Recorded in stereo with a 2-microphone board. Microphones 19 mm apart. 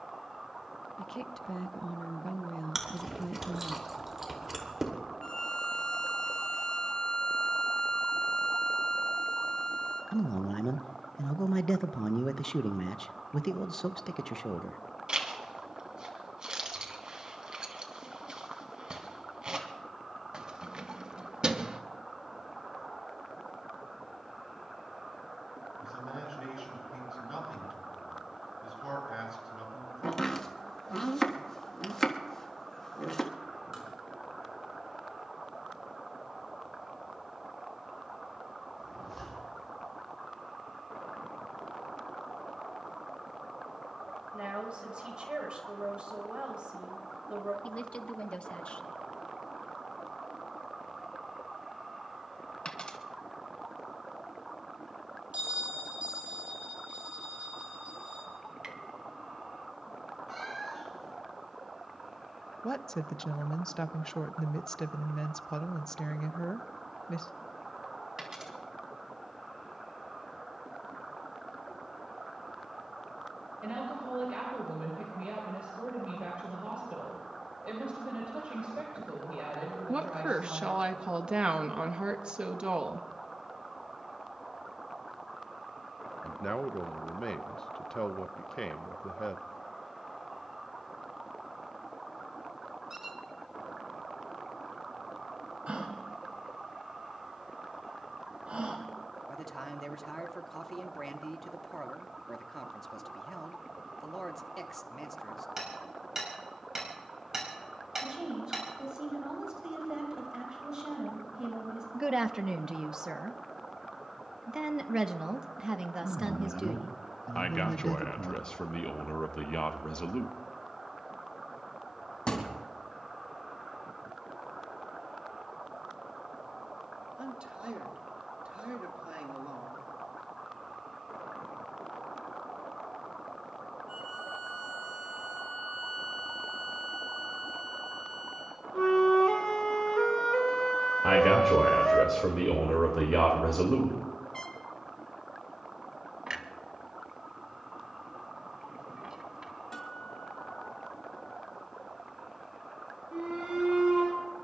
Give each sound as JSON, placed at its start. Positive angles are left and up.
{"t": 1.0, "sound": "a woman speaking", "side_deg": 20, "distance_m": 0.7}
{"t": 2.8, "sound": "chewing", "side_deg": -10, "distance_m": 2.5}
{"t": 5.2, "sound": "a violin", "side_deg": 40, "distance_m": 2.0}
{"t": 10.1, "sound": "a man speaking", "side_deg": 25, "distance_m": 0.5}
{"t": 15.1, "sound": "a zipper", "side_deg": -45, "distance_m": 1.8}
{"t": 20.3, "sound": "keys jangling", "side_deg": -40, "distance_m": 0.8}
{"t": 25.8, "sound": "a man speaking", "side_deg": -25, "distance_m": 7.5}
{"t": 30.0, "sound": "chopping", "side_deg": 15, "distance_m": 1.4}
{"t": 33.7, "sound": "tapping", "side_deg": -20, "distance_m": 6.5}
{"t": 38.8, "sound": "a zipper", "side_deg": -10, "distance_m": 6.5}
{"t": 44.3, "sound": "a woman speaking", "side_deg": -65, "distance_m": 4.5}
{"t": 47.6, "sound": "a woman speaking", "side_deg": 60, "distance_m": 1.1}
{"t": 52.6, "sound": "a dropped coin", "side_deg": 55, "distance_m": 1.8}
{"t": 55.3, "sound": "a bell", "side_deg": -80, "distance_m": 7.5}
{"t": 58.6, "sound": "tapping", "side_deg": -35, "distance_m": 1.4}
{"t": 60.3, "sound": "a cat meowing", "side_deg": -10, "distance_m": 4.0}
{"t": 62.6, "sound": "a woman speaking", "side_deg": 20, "distance_m": 0.5}
{"t": 68.2, "sound": "a dropped coin", "side_deg": -30, "distance_m": 3.0}
{"t": 73.6, "sound": "a woman speaking", "side_deg": -80, "distance_m": 4.0}
{"t": 79.9, "sound": "a woman speaking", "side_deg": -55, "distance_m": 1.1}
{"t": 86.2, "sound": "a man speaking", "side_deg": 25, "distance_m": 0.5}
{"t": 92.9, "sound": "a squeak", "side_deg": -30, "distance_m": 2.5}
{"t": 95.7, "sound": "a gasp", "side_deg": -80, "distance_m": 2.5}
{"t": 99.3, "sound": "a man speaking", "side_deg": 10, "distance_m": 0.9}
{"t": 105.6, "sound": "hammering", "side_deg": -25, "distance_m": 5.5}
{"t": 108.0, "sound": "a woman speaking", "side_deg": -35, "distance_m": 5.5}
{"t": 111.9, "sound": "a woman speaking", "side_deg": -35, "distance_m": 0.8}
{"t": 116.0, "sound": "a man speaking", "side_deg": 0, "distance_m": 1.5}
{"t": 117.3, "sound": "a man speaking", "side_deg": 35, "distance_m": 0.9}
{"t": 122.3, "sound": "a thud", "side_deg": 50, "distance_m": 3.5}
{"t": 127.2, "sound": "a man speaking", "side_deg": -65, "distance_m": 1.7}
{"t": 133.9, "sound": "a violin", "side_deg": -45, "distance_m": 7.0}
{"t": 138.7, "sound": "a flute", "side_deg": 35, "distance_m": 1.4}
{"t": 141.0, "sound": "a man speaking", "side_deg": -5, "distance_m": 2.0}
{"t": 144.3, "sound": "a trumpet", "side_deg": 30, "distance_m": 2.5}
{"t": 146.3, "sound": "a clunk", "side_deg": -35, "distance_m": 1.2}
{"t": 149.7, "sound": "a guitar", "side_deg": 15, "distance_m": 4.0}
{"t": 153.1, "sound": "a shout", "side_deg": -55, "distance_m": 7.5}